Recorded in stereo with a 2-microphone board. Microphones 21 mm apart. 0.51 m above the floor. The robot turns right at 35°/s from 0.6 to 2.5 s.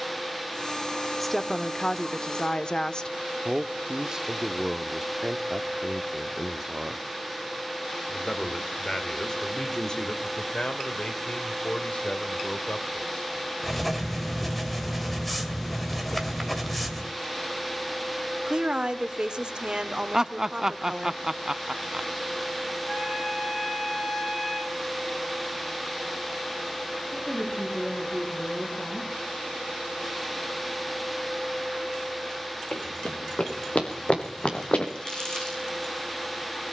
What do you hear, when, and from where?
1.2 s a woman speaking: 5° left, 1.0 m; by 3.2 s 50° left, 1.0 m
3.5 s a man speaking: 30° right (ahead or behind), 0.9 m
8.1 s a man speaking: 35° left (ahead or behind), 2 m
10.2 s a man speaking: 50° left (ahead or behind), 2 m
13.6 s writing: 10° left (ahead or behind), 2 m
18.5 s a woman speaking: 45° right (ahead or behind), 1.5 m
20.1 s laughter: 20° right (ahead or behind), 0.7 m
22.9 s a trumpet: 25° left (ahead or behind), 5 m
27.1 s a woman speaking: 50° left (ahead or behind), 7.5 m
32.7 s running footsteps: 80° left, 4 m; by 34.9 s 65° left (ahead or behind), 4 m
35.0 s crumpling: 40° left (ahead or behind), 10 m